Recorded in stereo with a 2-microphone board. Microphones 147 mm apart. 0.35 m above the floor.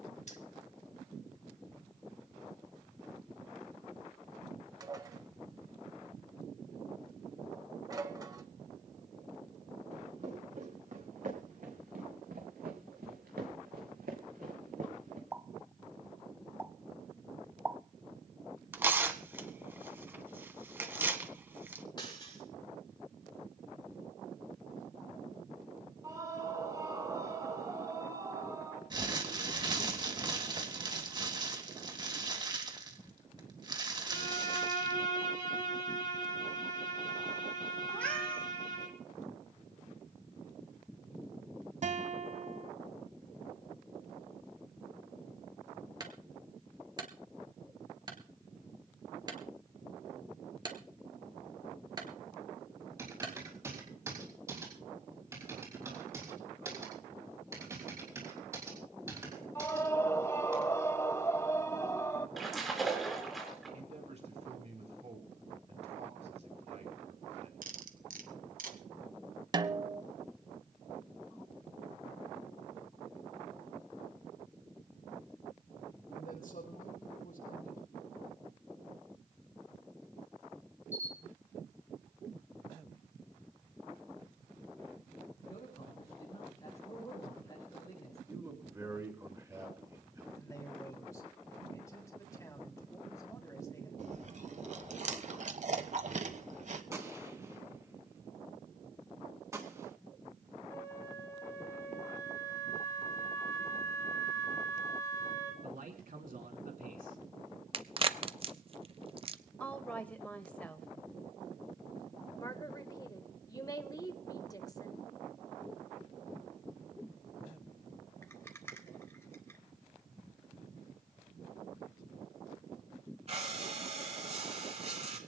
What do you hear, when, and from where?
0.3 s keys jangling: 55° left (ahead or behind), 1.7 m
4.8 s dishes clattering: 25° right (ahead or behind), 1.1 m
9.9 s footsteps: 55° right (ahead or behind), 6.5 m
15.3 s a pop: 15° right (ahead or behind), 0.6 m
18.7 s tearing paper: 15° right (ahead or behind), 1.3 m
22.0 s breaking glass: 30° left (ahead or behind), 6.5 m
26.0 s a scream: 25° right (ahead or behind), 3.5 m
28.9 s crumpling: 30° right (ahead or behind), 2.5 m
34.1 s a violin: 35° left (ahead or behind), 4.5 m
37.9 s a cat meowing: 10° left (ahead or behind), 4 m
41.8 s a guitar: 55° right (ahead or behind), 0.6 m
46.0 s a clunk: 30° right (ahead or behind), 1.9 m
53.0 s typing on a keyboard: 20° right (ahead or behind), 5.5 m
59.5 s a scream: 20° left (ahead or behind), 1.2 m
62.4 s a splash: centre (ahead or behind), 4.5 m
63.7 s a man speaking: 50° right (ahead or behind), 3.5 m
67.6 s cutlery clinking: 70° right (ahead or behind), 1.6 m
69.5 s a snare drum: 30° right (ahead or behind), 0.7 m
76.1 s a woman speaking: 65° left (ahead or behind), 6 m
80.9 s a camera shutter: 20° left (ahead or behind), 6.5 m
85.5 s a man speaking: 25° left (ahead or behind), 5 m
88.3 s a man speaking: 20° right (ahead or behind), 4 m
90.3 s a man speaking: 20° left (ahead or behind), 2.5 m
94.0 s chewing: 55° right (ahead or behind), 1.3 m
96.9 s a gunshot: 20° right (ahead or behind), 2 m
100.7 s a flute: 20° left (ahead or behind), 3.5 m
105.6 s a man speaking: 70° right (ahead or behind), 3 m
107.7 s a crack: 40° right (ahead or behind), 0.6 m
109.6 s a woman speaking: 10° left (ahead or behind), 1.4 m
112.4 s a woman speaking: 25° left (ahead or behind), 1.0 m
118.2 s a rattle: 15° left (ahead or behind), 1.9 m
123.3 s breathing: 45° right (ahead or behind), 3.5 m